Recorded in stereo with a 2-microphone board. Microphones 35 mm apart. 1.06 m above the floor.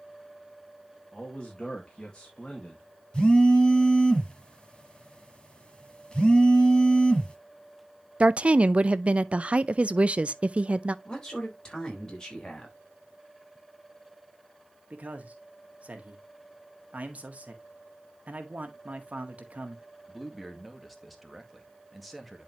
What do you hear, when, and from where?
1.1 s a man speaking: 25° left (ahead or behind), 2.0 m
3.1 s a phone buzzing: 30° left (ahead or behind), 1.9 m
8.2 s a woman speaking: 40° right (ahead or behind), 0.5 m
11.1 s a man speaking: 25° left (ahead or behind), 4 m
14.9 s a man speaking: 45° right (ahead or behind), 1.7 m
20.1 s a man speaking: 5° left (ahead or behind), 2 m